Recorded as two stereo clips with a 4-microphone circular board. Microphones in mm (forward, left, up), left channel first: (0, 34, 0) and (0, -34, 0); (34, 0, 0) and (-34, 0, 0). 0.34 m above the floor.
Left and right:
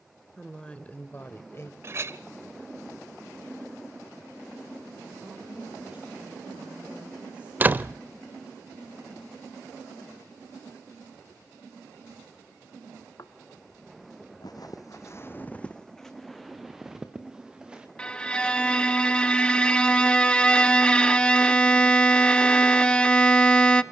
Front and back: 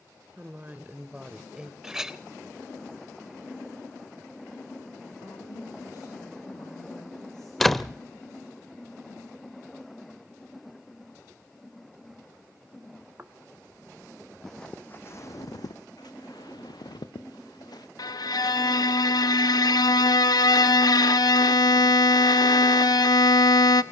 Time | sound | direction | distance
0.4 | a woman speaking | 165° left | 1.1 m
1.8 | a clink | 100° right | 0.7 m
5.2 | a woman speaking | 15° right | 9 m
7.6 | a door slam | 85° right | 0.5 m
13.2 | footsteps | 125° left | 1.9 m
18.0 | a violin | 15° left | 0.5 m